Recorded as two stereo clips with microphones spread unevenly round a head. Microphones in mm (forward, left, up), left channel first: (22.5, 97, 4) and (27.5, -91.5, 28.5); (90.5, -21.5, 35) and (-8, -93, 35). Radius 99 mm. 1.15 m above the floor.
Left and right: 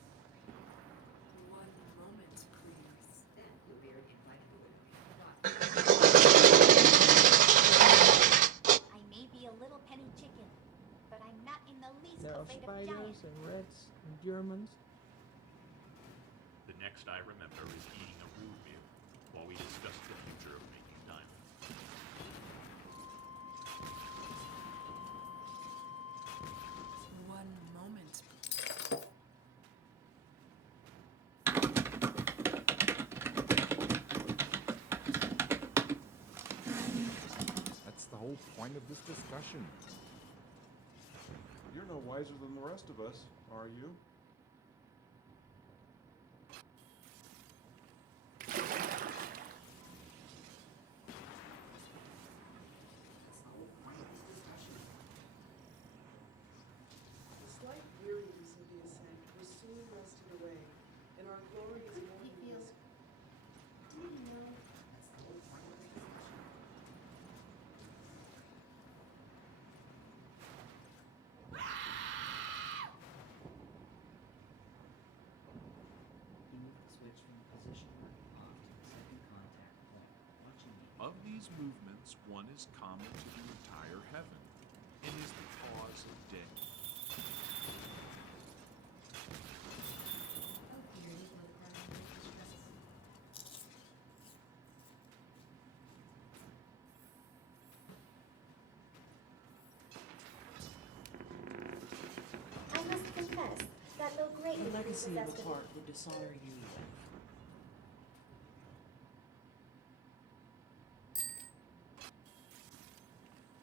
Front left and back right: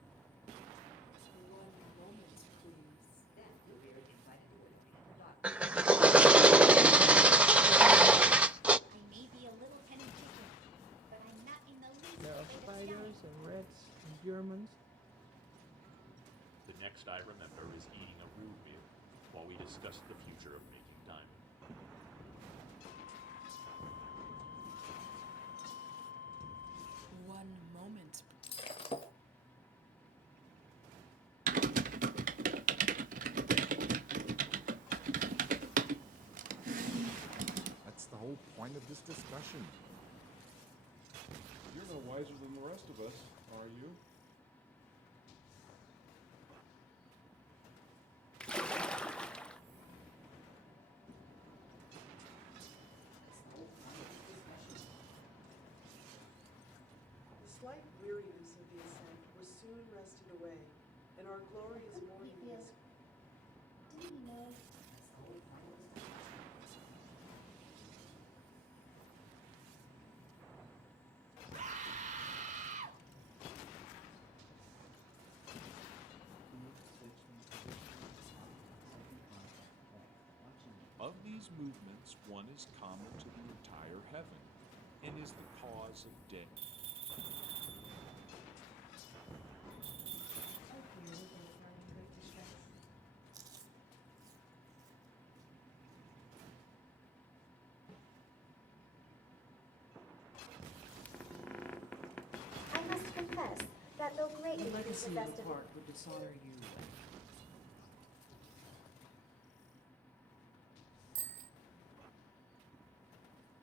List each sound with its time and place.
1.3 s a woman speaking: 90° left, 4 m; by 3.2 s 100° left, 3 m
3.3 s a man speaking: 55° left, 6.5 m
5.4 s a drill: 65° right, 0.5 m
8.9 s a man speaking: 175° right, 3 m
12.2 s a woman speaking: 155° left, 1.3 m
16.7 s a man speaking: 95° right, 3 m
22.8 s a flute: 55° left, 8.5 m
27.1 s a woman speaking: 120° right, 1.4 m
28.4 s breaking glass: 85° left, 1.1 m
31.5 s typing on a keyboard: 165° right, 0.7 m
37.9 s a man speaking: 155° left, 0.6 m
41.7 s a man speaking: 160° left, 1.8 m
48.4 s a splash: 45° right, 1.2 m
53.2 s a man speaking: 85° left, 10 m
57.4 s a woman speaking: 40° right, 6 m
61.7 s a woman speaking: 105° left, 6 m
64.9 s a man speaking: 65° left, 9.5 m
71.5 s a scream: 125° right, 4 m
76.5 s a man speaking: 125° left, 2 m
81.0 s a man speaking: 105° right, 1.3 m
86.6 s a bell: 130° right, 0.9 m
90.7 s a woman speaking: 80° left, 8.5 m
93.3 s chewing: 150° left, 1.3 m
97.9 s a snare drum: 105° left, 4 m
101.0 s a squeak: 40° right, 1.8 m
102.7 s a woman speaking: 30° right, 5.5 m
104.5 s a woman speaking: 45° left, 2.5 m
106.1 s dishes clattering: 90° left, 9.5 m
111.2 s a bicycle bell: 175° right, 3 m